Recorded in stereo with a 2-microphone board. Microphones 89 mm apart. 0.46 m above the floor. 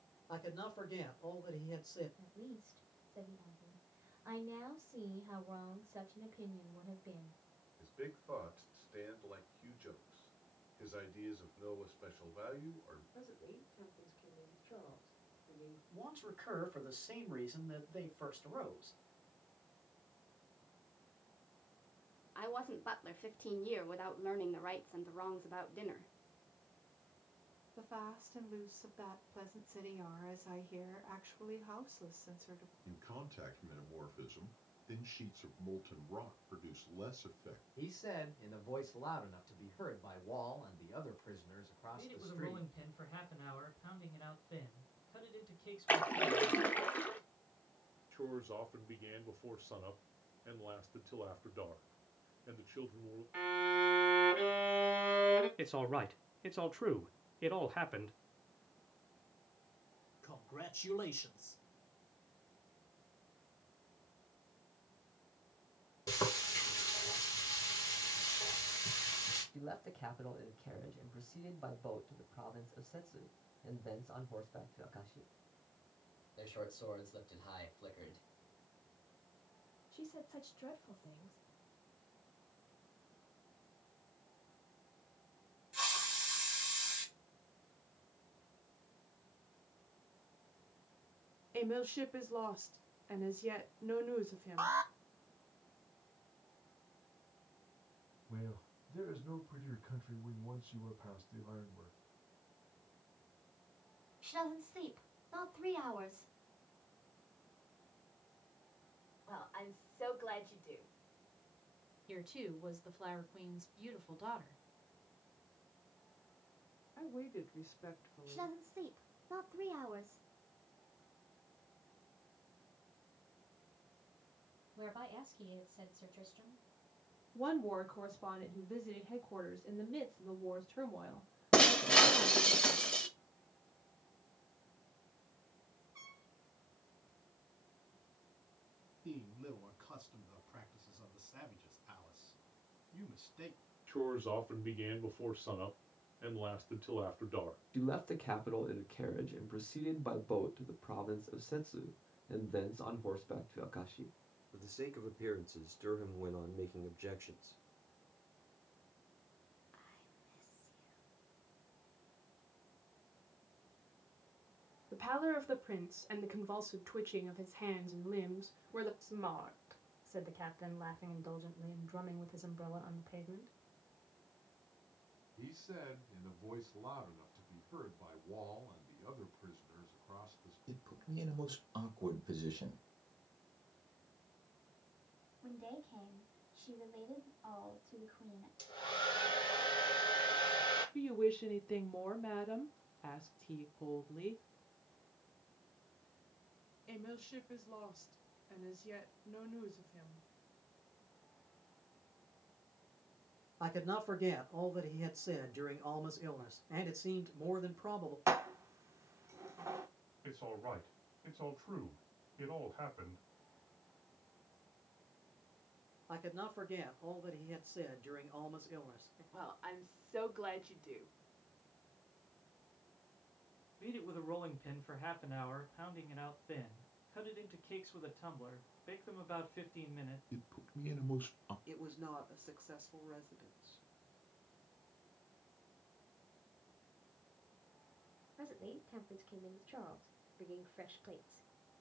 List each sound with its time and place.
0.3 s a man speaking: 55° left (ahead or behind), 1.8 m
2.2 s a woman speaking: 30° right (ahead or behind), 1.9 m
7.8 s a man speaking: 15° right (ahead or behind), 2.5 m
13.1 s a woman speaking: 55° left (ahead or behind), 2.5 m
15.9 s a man speaking: 20° right (ahead or behind), 2.5 m
22.4 s a woman speaking: 20° left (ahead or behind), 0.9 m
27.8 s a woman speaking: 20° right (ahead or behind), 1.4 m
32.9 s a man speaking: 40° right (ahead or behind), 1.6 m
37.8 s a man speaking: 45° left (ahead or behind), 1.9 m
42.0 s a man speaking: 60° left (ahead or behind), 2.5 m
45.9 s a splash: 20° left (ahead or behind), 0.6 m
48.1 s a man speaking: 35° right (ahead or behind), 0.9 m
53.3 s a violin: 20° right (ahead or behind), 3 m
55.6 s a man speaking: 5° right (ahead or behind), 0.7 m
60.2 s a man speaking: 30° left (ahead or behind), 1.0 m
66.1 s frying: 40° left (ahead or behind), 2 m
69.5 s a man speaking: 10° left (ahead or behind), 2 m
76.4 s a man speaking: 60° left (ahead or behind), 2.5 m
79.9 s a woman speaking: 45° left (ahead or behind), 1.3 m
85.7 s a hiss: 10° right (ahead or behind), 2 m
91.5 s a woman speaking: 20° right (ahead or behind), 0.9 m
94.6 s an alarm: 30° right (ahead or behind), 0.6 m
98.3 s a man speaking: 20° right (ahead or behind), 3 m
104.2 s a woman speaking: 10° right (ahead or behind), 3 m
109.3 s a woman speaking: 20° left (ahead or behind), 1.9 m
112.1 s a woman speaking: 5° right (ahead or behind), 1.3 m
117.0 s a woman speaking: 35° left (ahead or behind), 1.1 m
118.3 s a woman speaking: 30° right (ahead or behind), 0.7 m
124.8 s a woman speaking: 65° right (ahead or behind), 1.9 m
127.3 s a woman speaking: 5° left (ahead or behind), 1.3 m
131.5 s breaking glass: 10° left (ahead or behind), 0.7 m
135.9 s a trumpet: 40° right (ahead or behind), 1.9 m
139.0 s a man speaking: 20° right (ahead or behind), 3 m
143.9 s a man speaking: 20° right (ahead or behind), 1.4 m
147.7 s a man speaking: 15° left (ahead or behind), 1.4 m
154.5 s a man speaking: 30° right (ahead or behind), 1.2 m
159.7 s whispering: 10° left (ahead or behind), 1.2 m
164.9 s a woman speaking: 30° right (ahead or behind), 1.0 m
169.0 s a woman speaking: 35° right (ahead or behind), 1.4 m
175.4 s a man speaking: 50° right (ahead or behind), 2 m
180.7 s a man speaking: 50° right (ahead or behind), 1.4 m
185.4 s a woman speaking: 20° right (ahead or behind), 3 m
188.6 s a hair dryer: 75° left (ahead or behind), 1.3 m
190.9 s a woman speaking: 15° left (ahead or behind), 0.7 m
196.9 s a woman speaking: 5° left (ahead or behind), 1.7 m
203.6 s a man speaking: 35° right (ahead or behind), 1.2 m
208.3 s dishes clattering: 30° right (ahead or behind), 0.6 m
210.2 s a man speaking: 50° right (ahead or behind), 2.5 m
216.1 s a man speaking: 25° right (ahead or behind), 1.0 m
219.3 s a woman speaking: 10° right (ahead or behind), 1.0 m
223.8 s a man speaking: 25° left (ahead or behind), 1.4 m
230.3 s a man speaking: 20° left (ahead or behind), 0.7 m
231.7 s a woman speaking: 20° right (ahead or behind), 1.0 m
238.4 s a woman speaking: 15° right (ahead or behind), 1.2 m